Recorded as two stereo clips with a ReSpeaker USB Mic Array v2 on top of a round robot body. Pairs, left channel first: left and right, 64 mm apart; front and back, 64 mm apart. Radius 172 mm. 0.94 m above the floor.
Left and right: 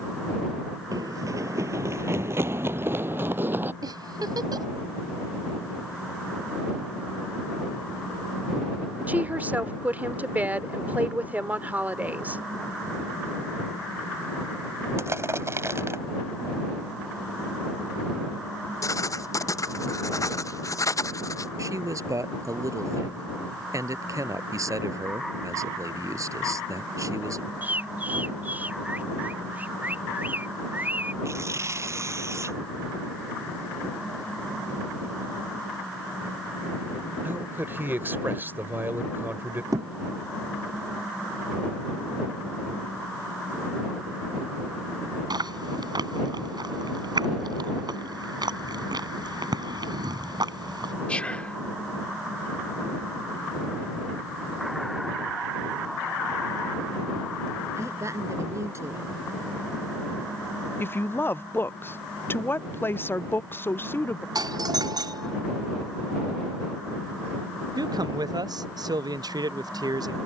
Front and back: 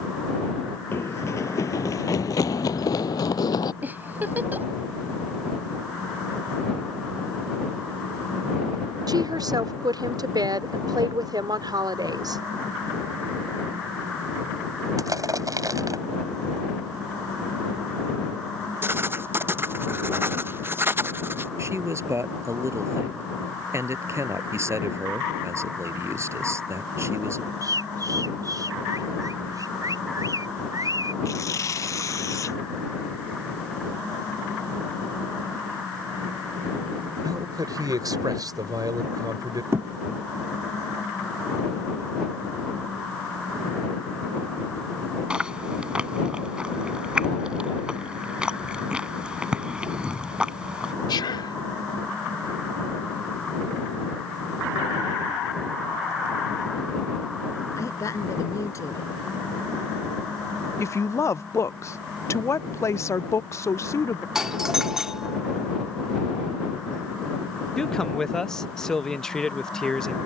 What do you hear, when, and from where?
0.9 s running footsteps: 55° right; by 3.7 s 30° right
3.8 s a giggle: 115° right
9.1 s a woman speaking: 160° right
15.0 s crushing: 145° right
18.8 s writing: 125° left
21.6 s a man speaking: 130° right
27.6 s a bird: 155° right
31.2 s tearing paper: 45° right
37.2 s a man speaking: 150° right
39.7 s a thud: 125° right
45.3 s chewing: 105° right
51.1 s whispering: 15° left
57.8 s a woman speaking: 45° right
60.8 s a woman speaking: 35° left
64.3 s a doorbell: 100° right
67.8 s a man speaking: 80° right